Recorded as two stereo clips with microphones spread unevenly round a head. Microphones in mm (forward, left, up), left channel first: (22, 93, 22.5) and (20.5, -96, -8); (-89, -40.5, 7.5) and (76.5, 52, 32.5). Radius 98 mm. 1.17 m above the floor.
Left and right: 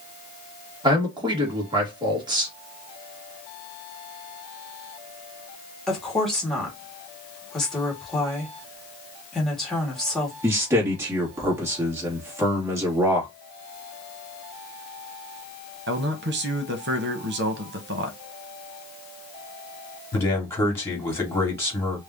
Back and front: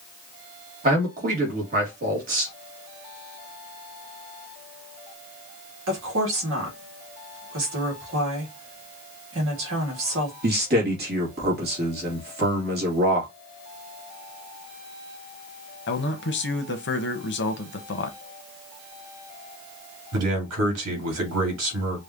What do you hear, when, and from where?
0.8 s a man speaking: 25° right, 2.5 m
5.9 s a woman speaking: straight ahead, 2.5 m
10.4 s a man speaking: 15° right, 2.5 m
15.9 s a man speaking: 125° right, 1.2 m
20.1 s a man speaking: 10° left, 2.5 m